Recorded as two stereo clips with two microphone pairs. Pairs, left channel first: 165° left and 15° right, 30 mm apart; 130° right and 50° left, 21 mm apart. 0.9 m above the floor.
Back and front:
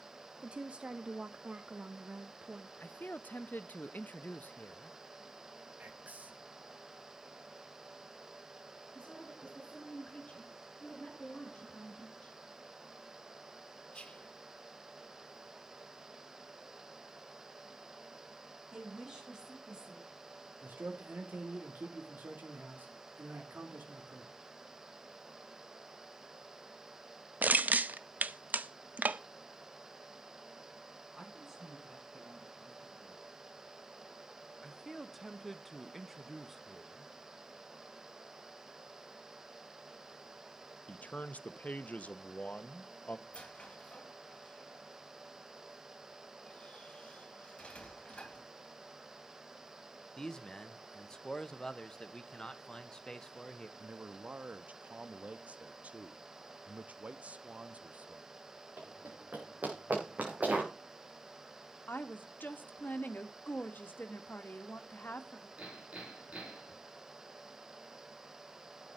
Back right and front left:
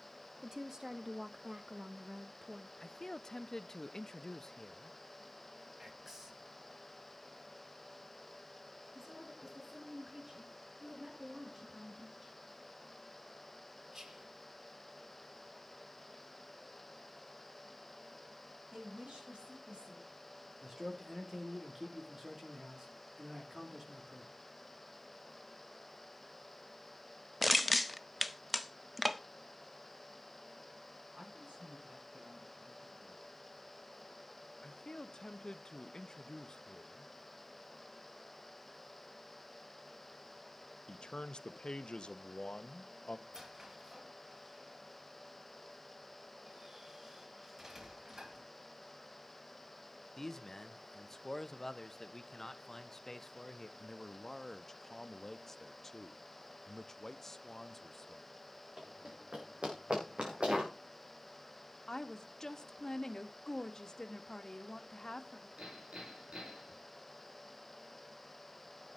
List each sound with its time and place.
0.4 s a woman speaking: 5° left, 0.8 m
2.8 s a man speaking: 170° left, 0.6 m
5.8 s whispering: 20° right, 1.3 m
8.9 s a woman speaking: 115° left, 6 m
13.9 s whispering: 110° left, 2.5 m
18.7 s a woman speaking: 55° left, 8.5 m
20.6 s a man speaking: 15° right, 2.5 m
27.4 s crushing: 35° right, 0.7 m
31.1 s a woman speaking: 70° left, 8.5 m
34.6 s a man speaking: 100° right, 0.9 m
40.9 s a man speaking: 160° right, 0.8 m
43.3 s a squeak: 110° left, 3 m
50.2 s a man speaking: 165° right, 0.9 m
53.8 s a man speaking: 55° right, 0.9 m
58.8 s running footsteps: 20° left, 6 m; by 60.7 s 25° left, 6 m
61.9 s a woman speaking: 175° left, 1.4 m
65.6 s hammering: 35° left, 5 m